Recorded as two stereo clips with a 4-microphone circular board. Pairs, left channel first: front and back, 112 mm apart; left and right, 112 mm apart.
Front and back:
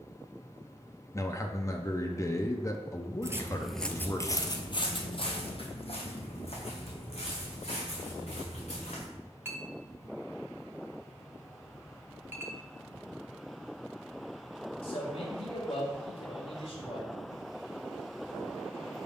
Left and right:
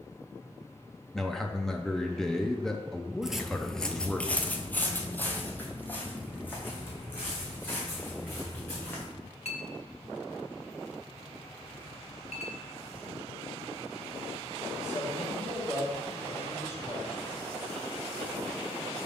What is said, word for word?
Now it happened that very day that a woodcutter was working.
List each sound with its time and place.
1.1 s a man speaking: 5° left, 0.5 m
3.2 s footsteps: 175° right, 0.7 m; by 9.1 s 15° left, 4 m
9.4 s a clink: 115° left, 0.8 m
14.8 s a man speaking: 25° left, 2.5 m